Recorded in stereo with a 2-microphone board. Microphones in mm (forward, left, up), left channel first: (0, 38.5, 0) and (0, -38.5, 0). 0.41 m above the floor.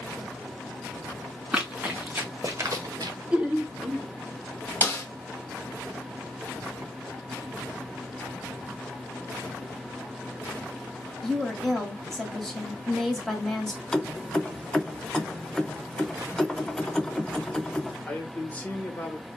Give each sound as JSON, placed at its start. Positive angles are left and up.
{"t": 1.5, "sound": "running footsteps", "side_deg": -15, "distance_m": 2.5}
{"t": 3.3, "sound": "laughter", "side_deg": -15, "distance_m": 0.8}
{"t": 4.8, "sound": "a snare drum", "side_deg": 30, "distance_m": 2.0}
{"t": 11.2, "sound": "a woman speaking", "side_deg": 5, "distance_m": 2.0}
{"t": 13.9, "sound": "keys jangling", "side_deg": 10, "distance_m": 0.6}
{"t": 18.1, "sound": "a man speaking", "side_deg": 20, "distance_m": 1.7}